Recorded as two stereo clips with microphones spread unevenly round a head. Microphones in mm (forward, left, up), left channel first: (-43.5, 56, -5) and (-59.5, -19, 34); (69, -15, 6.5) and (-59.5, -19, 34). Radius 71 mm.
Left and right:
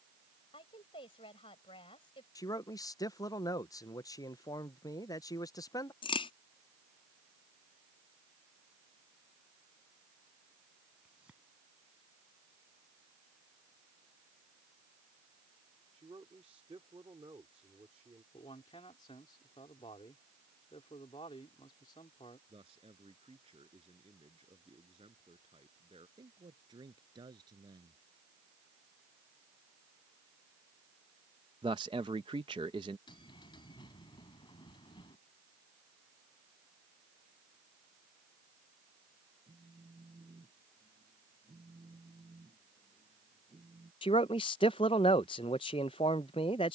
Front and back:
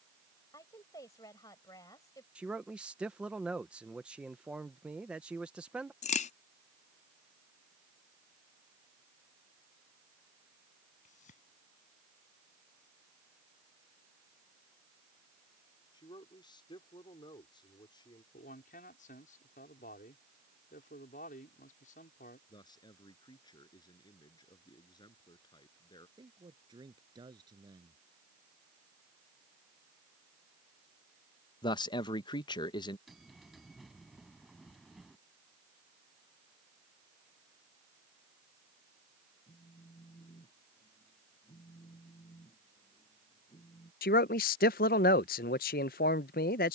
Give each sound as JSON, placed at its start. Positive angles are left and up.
{"t": 0.5, "sound": "a woman speaking", "azimuth_deg": 70}
{"t": 2.4, "sound": "a man speaking", "azimuth_deg": 95}
{"t": 6.0, "sound": "a crack", "azimuth_deg": 40}
{"t": 11.1, "sound": "a whoosh", "azimuth_deg": -25}
{"t": 15.9, "sound": "a man speaking", "azimuth_deg": -55}
{"t": 18.3, "sound": "a man speaking", "azimuth_deg": 30}
{"t": 22.5, "sound": "a man speaking", "azimuth_deg": -55}
{"t": 26.2, "sound": "a man speaking", "azimuth_deg": -120}
{"t": 31.6, "sound": "a man speaking", "azimuth_deg": -55}
{"t": 33.1, "sound": "a bell", "azimuth_deg": 95}
{"t": 39.5, "sound": "a phone buzzing", "azimuth_deg": -55}
{"t": 44.0, "sound": "a man speaking", "azimuth_deg": 30}